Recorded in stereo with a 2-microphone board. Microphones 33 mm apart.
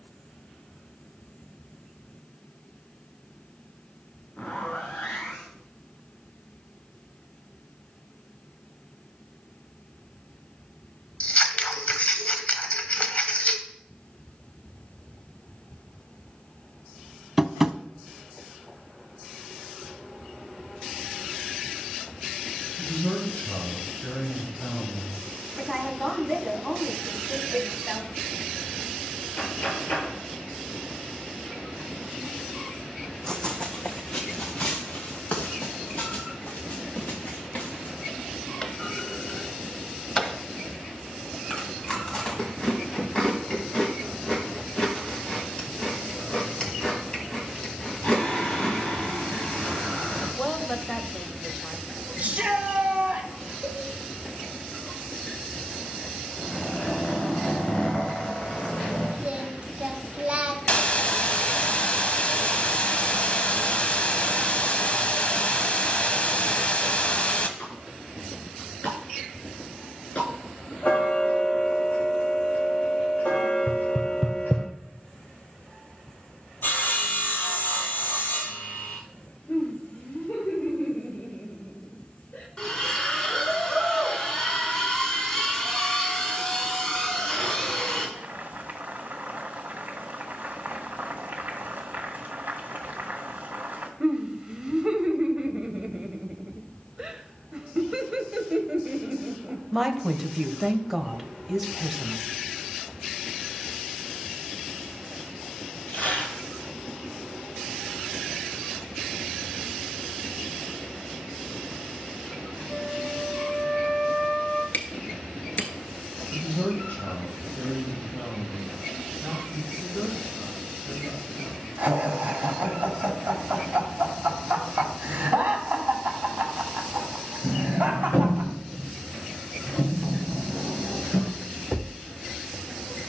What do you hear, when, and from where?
4.4 s a zipper: 55° left (ahead or behind), 2 m
11.2 s scissors: 45° left (ahead or behind), 0.8 m
17.4 s tapping: 15° right (ahead or behind), 0.5 m
22.8 s a man speaking: 40° left (ahead or behind), 5 m
25.6 s a woman speaking: 15° left (ahead or behind), 1.9 m
27.5 s a cowbell: 45° right (ahead or behind), 0.7 m
29.4 s knocking: 50° left (ahead or behind), 6.5 m
33.3 s running footsteps: 20° left (ahead or behind), 1.0 m; by 38.0 s 60° left (ahead or behind), 5 m
38.6 s a clunk: 30° left (ahead or behind), 1.0 m
41.5 s chewing: 30° left (ahead or behind), 2.5 m
48.0 s singing: 40° left (ahead or behind), 4.5 m
50.4 s a woman speaking: 20° left (ahead or behind), 1.0 m
52.2 s a shout: 35° right (ahead or behind), 1.6 m
53.6 s a cowbell: 40° left (ahead or behind), 4 m
56.4 s a zipper: 35° left (ahead or behind), 4 m
59.2 s singing: 40° right (ahead or behind), 1.7 m
60.7 s a hiss: 45° left (ahead or behind), 0.9 m
67.6 s a pop: 40° left (ahead or behind), 5.5 m
70.8 s ticking: 55° left (ahead or behind), 4 m
73.7 s knocking: centre (ahead or behind), 0.8 m
76.6 s sawing: 75° left (ahead or behind), 1.8 m
79.5 s laughter: 50° left (ahead or behind), 6.5 m
82.6 s a splash: 25° left (ahead or behind), 3 m
88.2 s boiling: 55° right (ahead or behind), 1.7 m
94.0 s laughter: 25° right (ahead or behind), 1.0 m
99.7 s a woman speaking: 5° right (ahead or behind), 1.0 m
105.9 s tearing paper: 60° left (ahead or behind), 1.8 m
112.7 s a flute: 50° left (ahead or behind), 5 m
114.7 s hammering: 55° left (ahead or behind), 1.1 m
116.3 s a man speaking: 50° left (ahead or behind), 6.5 m
119.7 s a man speaking: 65° left (ahead or behind), 3.5 m
121.8 s laughter: 55° right (ahead or behind), 2.5 m
127.4 s a sliding door: 70° left (ahead or behind), 3 m
131.7 s a thud: 5° left (ahead or behind), 2.5 m